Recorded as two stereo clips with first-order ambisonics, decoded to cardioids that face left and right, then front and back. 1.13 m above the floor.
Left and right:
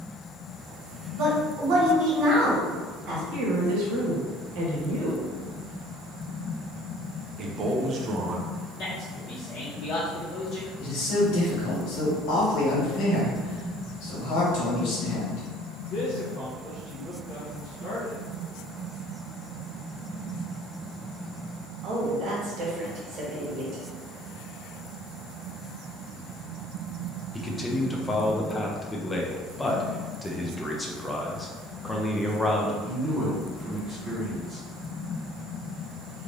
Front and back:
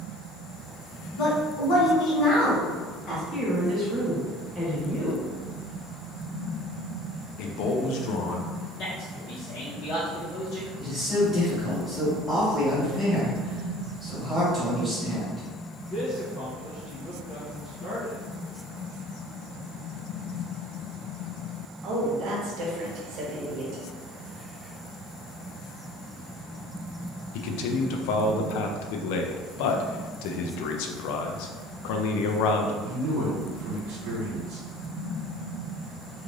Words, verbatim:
But what do you eat now? As here in this room, and in you. A bowl was drawn. Next, to be saying, we ought to propose chicken. It is so difficult, so awfully unfair, so hard to understand. This accomplished, he looked up and started. Oh, that's different, said the idiot. He continued to follow the path to the glade, but, to his great surprise, Carlini around knew it from experience.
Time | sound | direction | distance
1.2 | a woman speaking | 70° right | 1.5 m
3.3 | a woman speaking | 95° right | 1.3 m
7.4 | a man speaking | 30° right | 0.6 m
8.8 | a man speaking | 50° left | 1.3 m
10.8 | a man speaking | 80° left | 1.5 m
15.9 | a man speaking | 50° left | 0.9 m
21.8 | a woman speaking | 140° right | 1.2 m
27.3 | a man speaking | 10° left | 0.5 m
32.8 | a man speaking | 155° right | 1.0 m